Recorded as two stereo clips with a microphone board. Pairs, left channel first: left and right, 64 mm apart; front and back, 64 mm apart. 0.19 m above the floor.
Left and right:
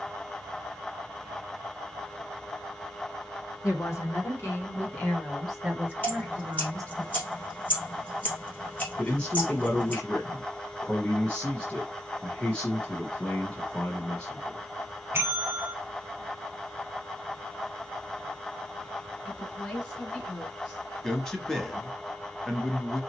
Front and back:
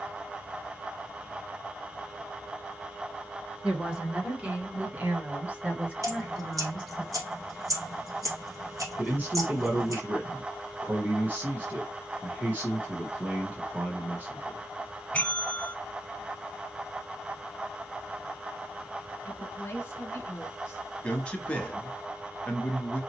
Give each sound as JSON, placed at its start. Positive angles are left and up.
{"t": 3.6, "sound": "a woman speaking", "azimuth_deg": 110, "distance_m": 2.0}
{"t": 6.0, "sound": "dripping", "azimuth_deg": 150, "distance_m": 2.0}
{"t": 9.0, "sound": "a man speaking", "azimuth_deg": 145, "distance_m": 1.1}
{"t": 15.1, "sound": "a bell", "azimuth_deg": -65, "distance_m": 1.4}
{"t": 19.2, "sound": "a woman speaking", "azimuth_deg": 35, "distance_m": 1.7}
{"t": 21.0, "sound": "a man speaking", "azimuth_deg": 15, "distance_m": 1.0}